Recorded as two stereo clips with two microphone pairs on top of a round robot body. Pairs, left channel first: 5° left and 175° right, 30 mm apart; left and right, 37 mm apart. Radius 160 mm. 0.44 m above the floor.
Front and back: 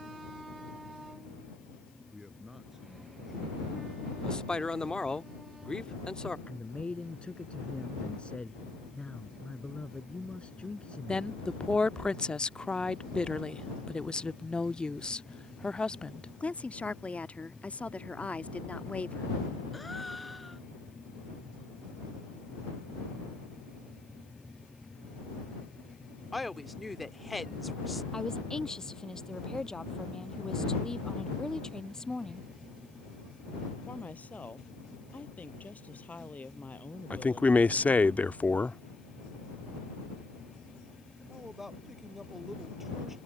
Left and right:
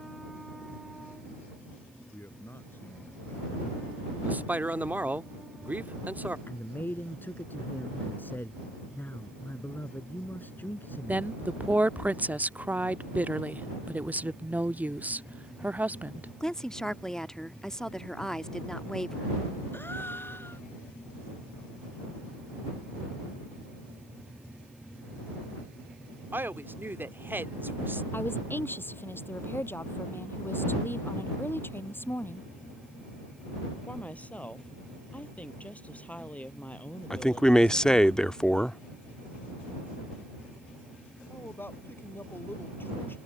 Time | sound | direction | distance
2.1 | a man speaking | 105° left | ?
4.2 | a man speaking | 55° right | ?
6.5 | a man speaking | 60° left | ?
11.1 | a woman speaking | 50° right | ?
16.4 | a woman speaking | 25° left | ?
19.7 | a gasp | 95° left | ?
26.3 | a woman speaking | 90° right | ?
28.1 | a woman speaking | 75° left | ?
33.9 | a woman speaking | 40° left | ?
37.1 | a man speaking | 25° left | ?
41.3 | a woman speaking | 105° left | ?